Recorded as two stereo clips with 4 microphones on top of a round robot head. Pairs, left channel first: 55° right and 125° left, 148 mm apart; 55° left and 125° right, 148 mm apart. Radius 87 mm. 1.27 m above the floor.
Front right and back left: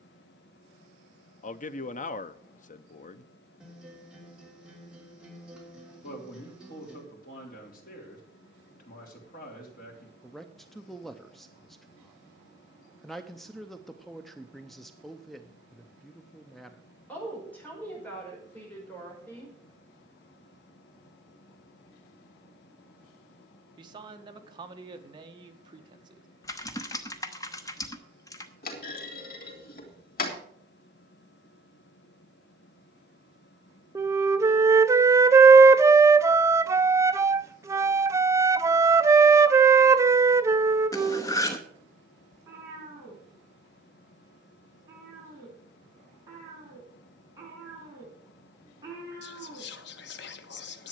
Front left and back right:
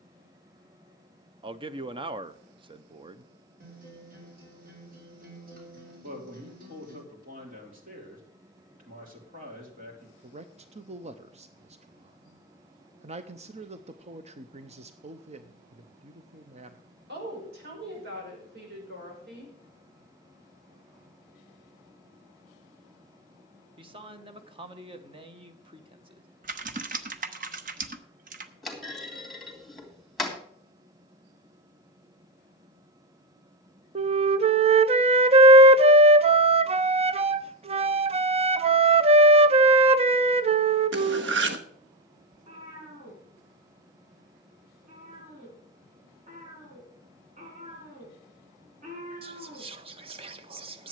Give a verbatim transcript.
I'll give you an hour, said Borg. But when you close up the blind downstairs, to my surprise, back in... Correct to the letters, Mister Mott. And I consider that the poetry brings us both in in a beautiful manner. Oh, tell me about it, pleaded Dorothy. You saw in them a comedy of naive pretenses.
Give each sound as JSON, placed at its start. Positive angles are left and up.
{"t": 1.4, "sound": "a man speaking", "azimuth_deg": -75, "distance_m": 0.7}
{"t": 3.6, "sound": "a guitar", "azimuth_deg": -155, "distance_m": 3.0}
{"t": 6.0, "sound": "a man speaking", "azimuth_deg": -90, "distance_m": 3.5}
{"t": 10.2, "sound": "a man speaking", "azimuth_deg": -145, "distance_m": 0.7}
{"t": 17.1, "sound": "a woman speaking", "azimuth_deg": -140, "distance_m": 5.5}
{"t": 23.8, "sound": "a man speaking", "azimuth_deg": -175, "distance_m": 1.4}
{"t": 26.4, "sound": "typing on a keyboard", "azimuth_deg": -120, "distance_m": 0.7}
{"t": 28.6, "sound": "a clunk", "azimuth_deg": -30, "distance_m": 2.5}
{"t": 34.0, "sound": "a flute", "azimuth_deg": -170, "distance_m": 0.6}
{"t": 40.9, "sound": "cutlery clinking", "azimuth_deg": -125, "distance_m": 1.0}
{"t": 42.3, "sound": "a cat meowing", "azimuth_deg": -170, "distance_m": 5.0}
{"t": 49.2, "sound": "whispering", "azimuth_deg": -65, "distance_m": 0.9}